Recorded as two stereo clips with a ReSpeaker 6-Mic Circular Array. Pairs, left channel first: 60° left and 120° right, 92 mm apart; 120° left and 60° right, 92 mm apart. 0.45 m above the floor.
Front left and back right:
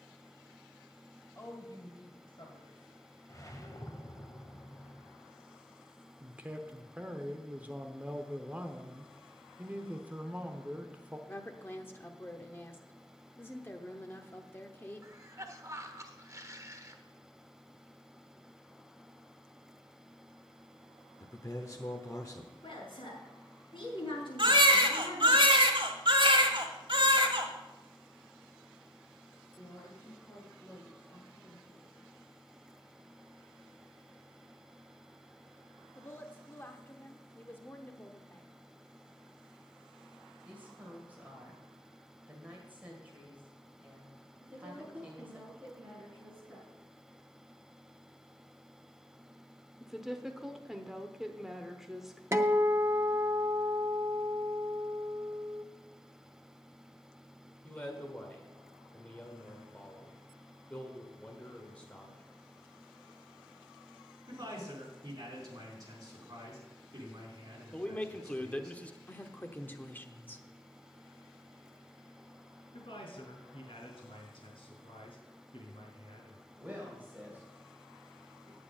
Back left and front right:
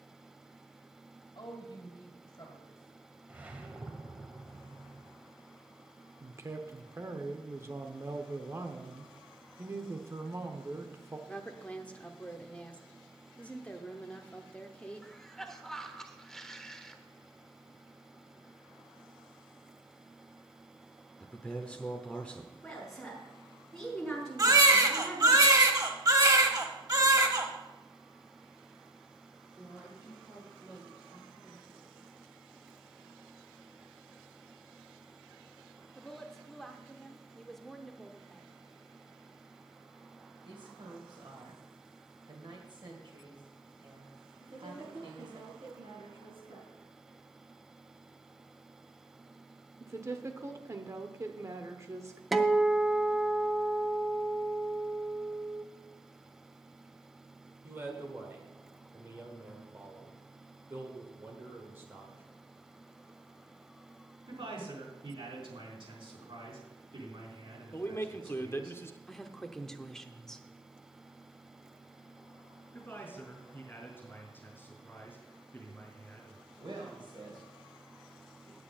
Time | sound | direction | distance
1.4 | a woman speaking | 110° left | 2 m
3.3 | a whoosh | 10° left | 1.4 m
6.2 | a man speaking | 65° right | 0.9 m
11.3 | a woman speaking | 65° left | 0.7 m
15.0 | a cough | 155° right | 1.0 m
21.2 | a man speaking | 50° left | 0.9 m
22.6 | a woman speaking | 35° left | 5 m
24.4 | a baby crying | 105° right | 1.5 m
29.6 | a woman speaking | straight ahead | 5.5 m
36.0 | a woman speaking | 35° left | 0.7 m
40.5 | a woman speaking | 50° right | 2 m
44.4 | a woman speaking | 40° right | 5 m
49.8 | a woman speaking | 35° right | 0.9 m
52.3 | a guitar | 150° right | 0.7 m
57.6 | a man speaking | 10° right | 1.7 m
64.3 | a man speaking | 70° right | 4 m
67.7 | a man speaking | 115° left | 0.8 m
69.1 | a woman speaking | 40° left | 0.8 m
72.7 | a man speaking | 50° left | 4.5 m
76.6 | a man speaking | 50° right | 2.5 m